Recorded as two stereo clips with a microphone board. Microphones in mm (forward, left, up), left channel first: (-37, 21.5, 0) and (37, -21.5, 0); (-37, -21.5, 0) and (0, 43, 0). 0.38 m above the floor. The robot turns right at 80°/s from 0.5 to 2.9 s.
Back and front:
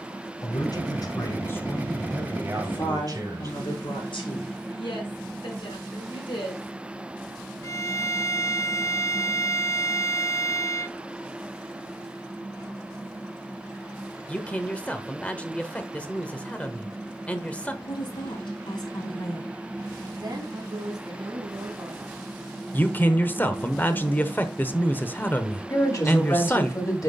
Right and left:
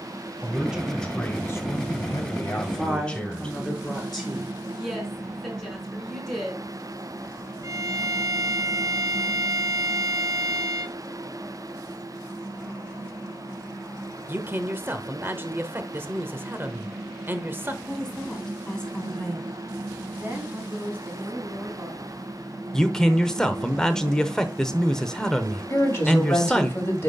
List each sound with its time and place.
0.4 s a man speaking: 125° left, 2 m; by 3.5 s 45° right, 2 m
2.5 s a woman speaking: 125° left, 4.5 m; by 4.5 s 155° left, 4.5 m
4.7 s a woman speaking: 155° left, 4.5 m
7.6 s a violin: 100° left, 0.6 m
14.3 s a man speaking: 90° left, 1.0 m
17.8 s a woman speaking: 160° left, 2.5 m
20.2 s a woman speaking: straight ahead, 2.5 m
22.7 s a man speaking: 170° left, 0.8 m
25.7 s a woman speaking: 170° right, 2.5 m